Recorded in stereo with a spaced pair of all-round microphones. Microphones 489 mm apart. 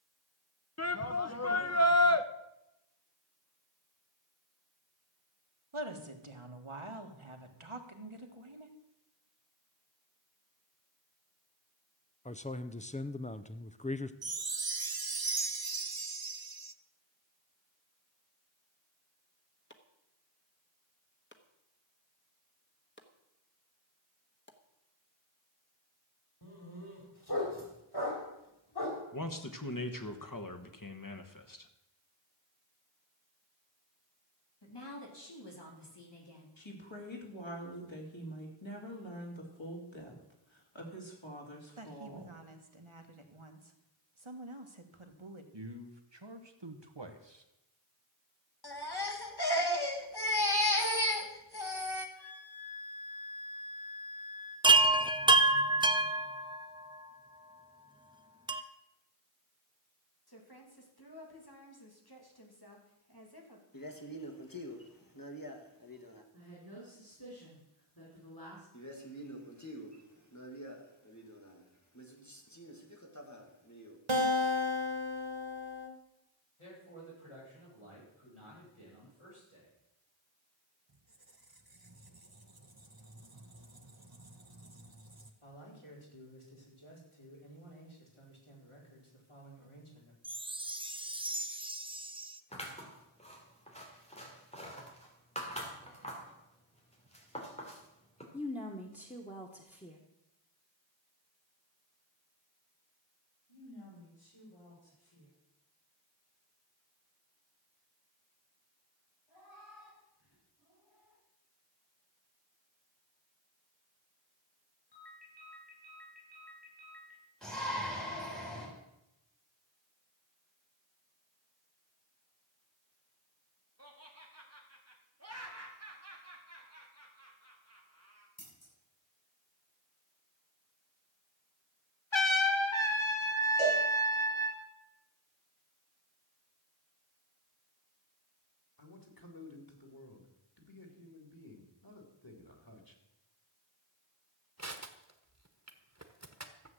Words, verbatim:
Let us sit down a while and have a talk and get acquainted. I saw him descend the mountain with greater... Once the true nature of color became manifest. But now that she was on the scene again, she prayed wildly that he might never learn the full depth of his father's that fall. That he was honest and added at once. Someone else had put a bullet. You've charged them twice. Sir Francis threw up his arms and stretched himself as if a... Hubiese vino contigo, no había habido nada. I had no suspicion that for the last... Hubiese vino contigo, no había habido nada. Mas o destino, você viu que eu estava meio... Therefore, the production of light could not have been on the first day. All I care to do is to suggest to anyone anxious to understand the records the following arrangement. You know me too well to fear. You know me too well to fear. Come out into the world, to be a human being, not a thing in a hutch.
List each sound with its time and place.
0.8 s a shout: 30° left (ahead or behind), 0.9 m
5.7 s a woman speaking: 80° right, 1.8 m
12.2 s a man speaking: 15° left (ahead or behind), 0.6 m
14.2 s a chime: 50° right (ahead or behind), 0.7 m
19.7 s chopping: 25° left (ahead or behind), 1.3 m
26.4 s a dog barking: 50° left (ahead or behind), 3 m
29.1 s a man speaking: 40° left (ahead or behind), 1.3 m
34.6 s a woman speaking: 55° left (ahead or behind), 3.5 m
36.6 s a woman speaking: 65° left (ahead or behind), 3.5 m
41.8 s a woman speaking: 75° right (ahead or behind), 1.8 m
45.5 s a man speaking: 60° right (ahead or behind), 1.4 m
48.6 s a baby crying: 50° left (ahead or behind), 1.6 m
52.1 s a flute: 65° left (ahead or behind), 8 m
54.6 s a chime: 10° right (ahead or behind), 0.7 m
60.3 s a woman speaking: 50° left (ahead or behind), 3 m
63.7 s a man speaking: 45° left (ahead or behind), 1.6 m
66.3 s a woman speaking: 50° left (ahead or behind), 5 m
68.7 s a man speaking: 35° left (ahead or behind), 2.5 m
74.1 s a guitar: 75° right (ahead or behind), 1.9 m
76.6 s a man speaking: 90° left, 10 m
80.9 s a squeak: 45° right (ahead or behind), 1.3 m
85.4 s a man speaking: 80° left, 4.5 m
90.2 s a chime: 10° right (ahead or behind), 0.6 m
92.5 s scissors: 15° left (ahead or behind), 3 m
98.3 s a woman speaking: 15° left (ahead or behind), 1.3 m
103.5 s a woman speaking: 85° left, 6.5 m
109.3 s a cat meowing: 60° left (ahead or behind), 5.5 m
114.9 s a ringtone: 55° left (ahead or behind), 7 m
117.4 s a shout: centre (ahead or behind), 5 m
123.8 s laughter: 30° right (ahead or behind), 1.8 m
128.4 s scissors: 80° left, 7.5 m
132.1 s a trumpet: 65° left (ahead or behind), 1.8 m
133.6 s a cowbell: 75° left (ahead or behind), 8 m
138.8 s a man speaking: 45° left (ahead or behind), 2.5 m
144.6 s crushing: 35° right (ahead or behind), 1.3 m